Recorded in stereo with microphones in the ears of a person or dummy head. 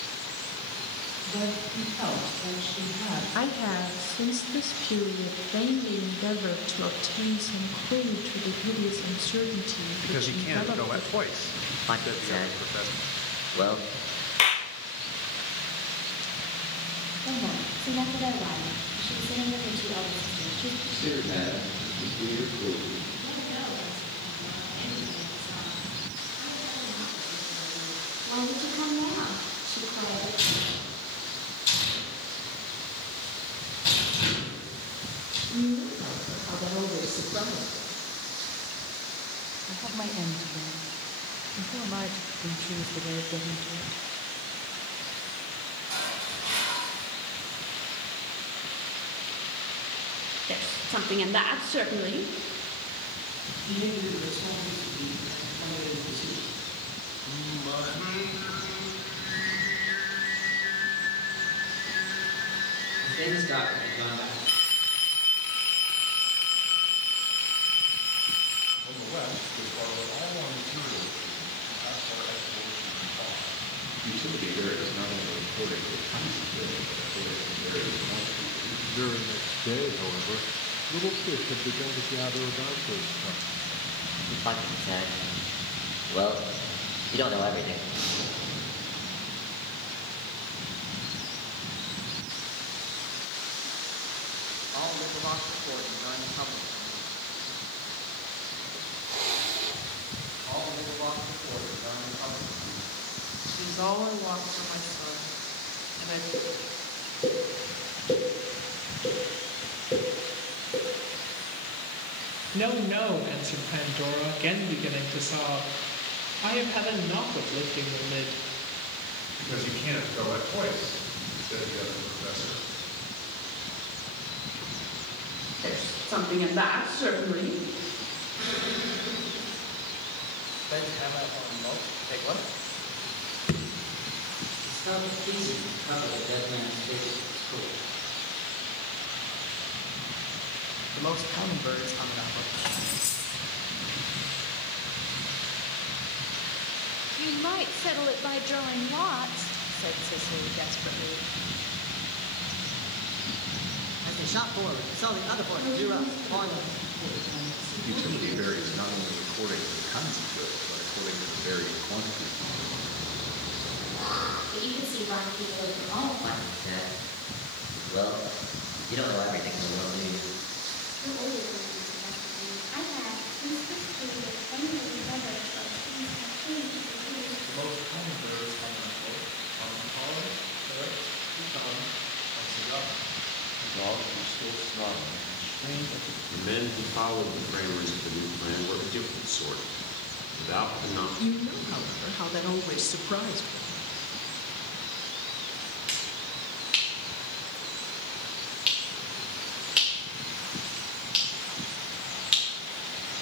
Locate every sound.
1.2 s a woman speaking: centre (ahead or behind), 4.5 m
3.4 s a woman speaking: 65° left (ahead or behind), 0.8 m
10.0 s a man speaking: 60° left (ahead or behind), 0.7 m
11.9 s a man speaking: 55° left (ahead or behind), 0.9 m
14.4 s a clap: 35° left (ahead or behind), 0.5 m
17.2 s a woman speaking: 10° right (ahead or behind), 2 m
20.8 s a man speaking: 5° right (ahead or behind), 5.5 m
23.2 s a woman speaking: 80° right, 4 m
28.3 s a woman speaking: 70° right (ahead or behind), 2.5 m
30.4 s tearing paper: 10° left (ahead or behind), 6 m
35.5 s a woman speaking: 30° right (ahead or behind), 1.6 m
39.7 s a woman speaking: 15° right (ahead or behind), 0.9 m
45.9 s dishes clattering: 80° right, 5.5 m
50.5 s a woman speaking: 45° right (ahead or behind), 1.1 m
53.6 s a man speaking: 70° right (ahead or behind), 4.5 m
57.2 s singing: 60° left (ahead or behind), 1.2 m
63.0 s a man speaking: 70° right (ahead or behind), 3.5 m
64.5 s a phone ringing: 10° left (ahead or behind), 0.8 m
68.8 s a man speaking: 45° left (ahead or behind), 1.3 m
74.0 s a man speaking: 50° right (ahead or behind), 1.7 m
78.9 s a man speaking: 15° left (ahead or behind), 0.5 m
84.5 s a man speaking: 20° left (ahead or behind), 1.5 m
87.9 s a gunshot: 45° right (ahead or behind), 4.5 m
94.7 s a man speaking: 65° right (ahead or behind), 1.2 m
98.7 s a hiss: 45° right (ahead or behind), 0.9 m
100.5 s a man speaking: 55° right (ahead or behind), 4 m
103.6 s a woman speaking: 80° left, 1.3 m
106.3 s a pop: 5° right (ahead or behind), 4 m
112.5 s a woman speaking: 50° right (ahead or behind), 1.6 m
119.4 s a man speaking: 35° right (ahead or behind), 5.5 m
125.6 s a woman speaking: 25° right (ahead or behind), 4 m
128.4 s an explosion: 65° right (ahead or behind), 5 m
130.7 s hammering: 50° left (ahead or behind), 1.4 m
134.7 s a man speaking: 70° right (ahead or behind), 3.5 m
140.9 s a man speaking: 70° left (ahead or behind), 1.2 m
142.5 s keys jangling: 75° left (ahead or behind), 2.5 m
147.2 s a woman speaking: 85° left, 0.8 m
154.1 s a man speaking: 70° right (ahead or behind), 1.0 m
155.6 s a woman speaking: 55° right (ahead or behind), 3 m
157.8 s a man speaking: 70° right (ahead or behind), 1.2 m
162.4 s laughter: 5° right (ahead or behind), 4.5 m
164.5 s a woman speaking: 15° left (ahead or behind), 6 m
166.2 s a man speaking: 40° left (ahead or behind), 1.9 m
171.0 s a woman speaking: 15° right (ahead or behind), 4.5 m
172.7 s a woman speaking: 10° right (ahead or behind), 5 m
177.5 s a man speaking: 50° right (ahead or behind), 1.7 m
183.6 s a man speaking: 40° left (ahead or behind), 1.2 m
186.2 s a man speaking: 65° left (ahead or behind), 1.3 m
191.2 s a woman speaking: 60° left (ahead or behind), 1.1 m
195.9 s a finger snap: 10° right (ahead or behind), 3 m